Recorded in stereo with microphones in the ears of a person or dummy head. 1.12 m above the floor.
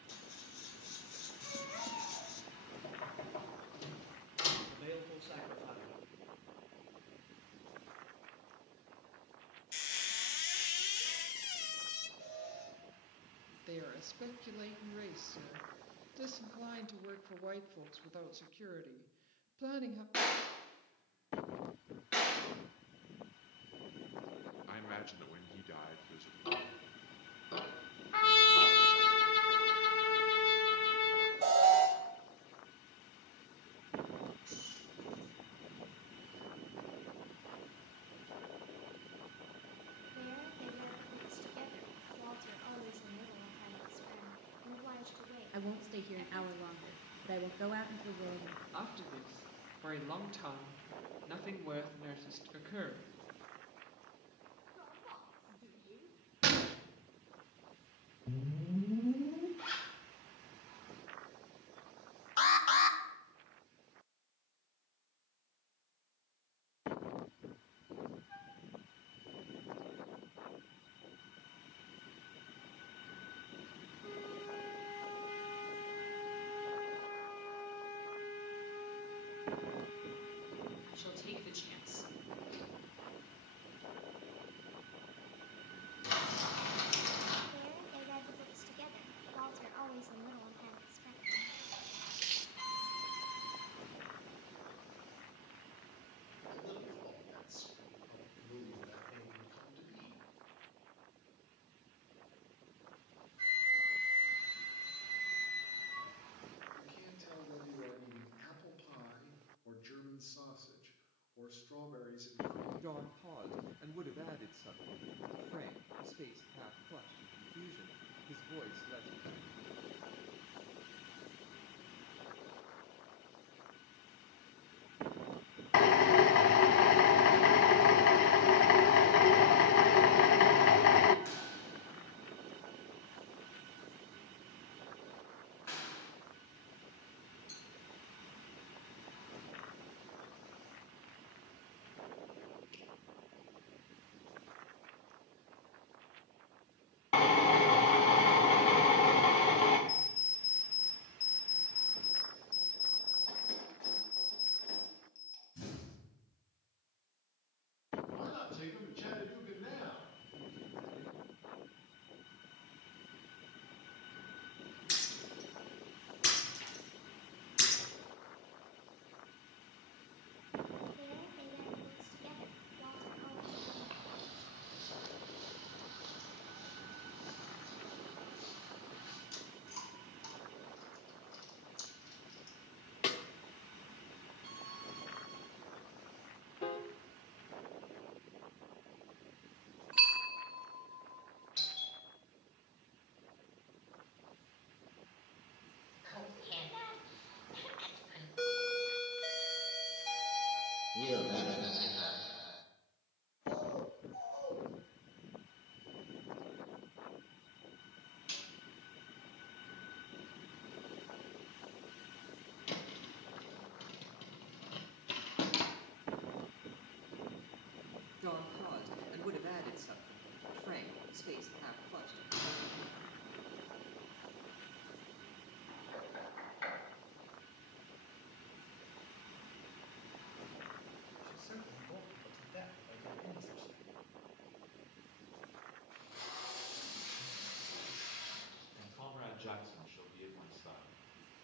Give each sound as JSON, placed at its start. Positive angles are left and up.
{"t": 0.1, "sound": "scissors", "side_deg": 80, "distance_m": 1.2}
{"t": 1.4, "sound": "a baby crying", "side_deg": 60, "distance_m": 6.5}
{"t": 2.8, "sound": "knocking", "side_deg": 45, "distance_m": 2.5}
{"t": 4.7, "sound": "a man speaking", "side_deg": -40, "distance_m": 1.5}
{"t": 9.7, "sound": "a squeak", "side_deg": 55, "distance_m": 0.6}
{"t": 12.2, "sound": "an alarm", "side_deg": 65, "distance_m": 4.5}
{"t": 13.7, "sound": "a woman speaking", "side_deg": -45, "distance_m": 0.8}
{"t": 20.1, "sound": "a gunshot", "side_deg": 5, "distance_m": 3.0}
{"t": 24.7, "sound": "a man speaking", "side_deg": 60, "distance_m": 1.0}
{"t": 26.4, "sound": "ticking", "side_deg": 35, "distance_m": 1.7}
{"t": 28.1, "sound": "a trumpet", "side_deg": 25, "distance_m": 1.0}
{"t": 31.4, "sound": "an alarm", "side_deg": -35, "distance_m": 2.5}
{"t": 34.5, "sound": "keys jangling", "side_deg": -25, "distance_m": 1.5}
{"t": 40.1, "sound": "a woman speaking", "side_deg": -50, "distance_m": 1.2}
{"t": 45.5, "sound": "a woman speaking", "side_deg": -55, "distance_m": 0.5}
{"t": 48.7, "sound": "a woman speaking", "side_deg": -5, "distance_m": 1.2}
{"t": 54.8, "sound": "a woman speaking", "side_deg": -20, "distance_m": 1.1}
{"t": 56.4, "sound": "a gunshot", "side_deg": -60, "distance_m": 0.9}
{"t": 58.3, "sound": "a whoosh", "side_deg": 10, "distance_m": 0.9}
{"t": 59.6, "sound": "a zipper", "side_deg": 10, "distance_m": 4.0}
{"t": 62.4, "sound": "an alarm", "side_deg": 45, "distance_m": 1.1}
{"t": 68.3, "sound": "a flute", "side_deg": 20, "distance_m": 2.5}
{"t": 74.0, "sound": "a flute", "side_deg": 60, "distance_m": 4.0}
{"t": 80.9, "sound": "a woman speaking", "side_deg": 70, "distance_m": 1.9}
{"t": 82.5, "sound": "a door slam", "side_deg": 55, "distance_m": 7.0}
{"t": 86.0, "sound": "frying", "side_deg": 70, "distance_m": 3.0}
{"t": 87.5, "sound": "a woman speaking", "side_deg": -60, "distance_m": 0.8}
{"t": 91.2, "sound": "a running tap", "side_deg": -45, "distance_m": 0.6}
{"t": 92.6, "sound": "a violin", "side_deg": 10, "distance_m": 2.5}
{"t": 96.5, "sound": "a man speaking", "side_deg": 60, "distance_m": 3.5}
{"t": 103.4, "sound": "a flute", "side_deg": 45, "distance_m": 4.5}
{"t": 106.8, "sound": "a man speaking", "side_deg": 75, "distance_m": 2.5}
{"t": 112.8, "sound": "a woman speaking", "side_deg": -15, "distance_m": 0.6}
{"t": 119.2, "sound": "a thud", "side_deg": 60, "distance_m": 4.5}
{"t": 125.7, "sound": "a drill", "side_deg": 65, "distance_m": 0.5}
{"t": 131.2, "sound": "a pop", "side_deg": 15, "distance_m": 2.0}
{"t": 137.5, "sound": "a cowbell", "side_deg": 85, "distance_m": 6.5}
{"t": 142.7, "sound": "a finger snap", "side_deg": -25, "distance_m": 1.3}
{"t": 147.1, "sound": "a drill", "side_deg": 35, "distance_m": 1.8}
{"t": 149.9, "sound": "an alarm clock", "side_deg": 80, "distance_m": 3.5}
{"t": 155.6, "sound": "an explosion", "side_deg": 85, "distance_m": 4.0}
{"t": 158.1, "sound": "a man speaking", "side_deg": 35, "distance_m": 5.5}
{"t": 164.9, "sound": "breaking glass", "side_deg": 70, "distance_m": 5.5}
{"t": 171.0, "sound": "a woman speaking", "side_deg": -40, "distance_m": 2.0}
{"t": 173.4, "sound": "footsteps", "side_deg": -35, "distance_m": 1.7}
{"t": 179.3, "sound": "chewing", "side_deg": 85, "distance_m": 5.5}
{"t": 183.0, "sound": "a snare drum", "side_deg": 35, "distance_m": 0.8}
{"t": 184.4, "sound": "a violin", "side_deg": -50, "distance_m": 1.1}
{"t": 186.6, "sound": "a piano", "side_deg": 25, "distance_m": 0.6}
{"t": 189.9, "sound": "a bell", "side_deg": -10, "distance_m": 1.7}
{"t": 191.6, "sound": "a doorbell", "side_deg": 40, "distance_m": 6.5}
{"t": 196.0, "sound": "laughter", "side_deg": 5, "distance_m": 2.5}
{"t": 198.4, "sound": "a doorbell", "side_deg": 0, "distance_m": 1.4}
{"t": 203.4, "sound": "a bird", "side_deg": 70, "distance_m": 5.0}
{"t": 208.3, "sound": "a snare drum", "side_deg": 30, "distance_m": 4.0}
{"t": 212.7, "sound": "a thud", "side_deg": 40, "distance_m": 1.7}
{"t": 218.2, "sound": "a woman speaking", "side_deg": -80, "distance_m": 1.1}
{"t": 222.3, "sound": "a pop", "side_deg": 20, "distance_m": 3.0}
{"t": 225.7, "sound": "knocking", "side_deg": 85, "distance_m": 7.0}
{"t": 231.2, "sound": "a man speaking", "side_deg": 55, "distance_m": 3.5}
{"t": 235.9, "sound": "tape being pulled", "side_deg": 60, "distance_m": 4.5}
{"t": 238.8, "sound": "a man speaking", "side_deg": 35, "distance_m": 3.5}